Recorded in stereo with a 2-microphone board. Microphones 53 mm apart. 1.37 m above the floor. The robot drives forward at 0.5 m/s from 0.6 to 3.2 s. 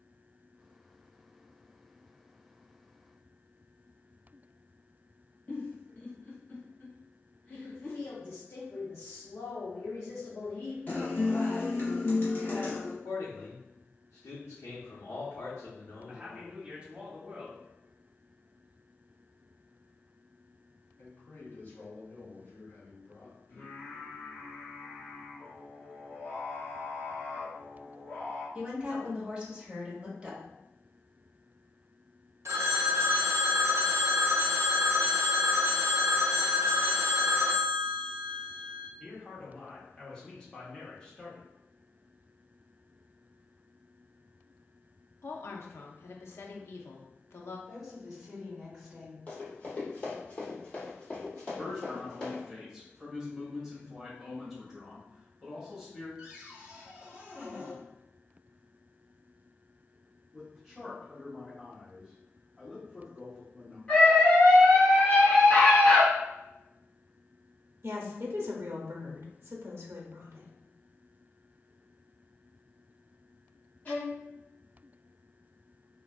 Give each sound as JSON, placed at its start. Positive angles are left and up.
{"t": 5.5, "sound": "a giggle", "side_deg": 40, "distance_m": 1.0}
{"t": 7.5, "sound": "a woman speaking", "side_deg": 55, "distance_m": 0.6}
{"t": 10.9, "sound": "a guitar", "side_deg": 45, "distance_m": 0.9}
{"t": 13.0, "sound": "a man speaking", "side_deg": 75, "distance_m": 0.9}
{"t": 16.1, "sound": "a man speaking", "side_deg": -20, "distance_m": 1.2}
{"t": 21.0, "sound": "a man speaking", "side_deg": 40, "distance_m": 1.1}
{"t": 23.5, "sound": "singing", "side_deg": 50, "distance_m": 1.6}
{"t": 28.6, "sound": "a woman speaking", "side_deg": -20, "distance_m": 1.1}
{"t": 32.5, "sound": "a phone ringing", "side_deg": -65, "distance_m": 0.5}
{"t": 39.0, "sound": "a man speaking", "side_deg": 15, "distance_m": 1.0}
{"t": 45.2, "sound": "a woman speaking", "side_deg": 55, "distance_m": 0.6}
{"t": 47.7, "sound": "a woman speaking", "side_deg": -5, "distance_m": 1.2}
{"t": 49.3, "sound": "running footsteps", "side_deg": 35, "distance_m": 1.7}
{"t": 51.6, "sound": "a man speaking", "side_deg": 0, "distance_m": 1.6}
{"t": 56.2, "sound": "a cupboard door", "side_deg": -20, "distance_m": 1.5}
{"t": 60.3, "sound": "a man speaking", "side_deg": 5, "distance_m": 1.0}
{"t": 63.9, "sound": "a scream", "side_deg": 20, "distance_m": 1.6}
{"t": 67.8, "sound": "a woman speaking", "side_deg": -65, "distance_m": 0.6}
{"t": 73.8, "sound": "a violin", "side_deg": 35, "distance_m": 1.1}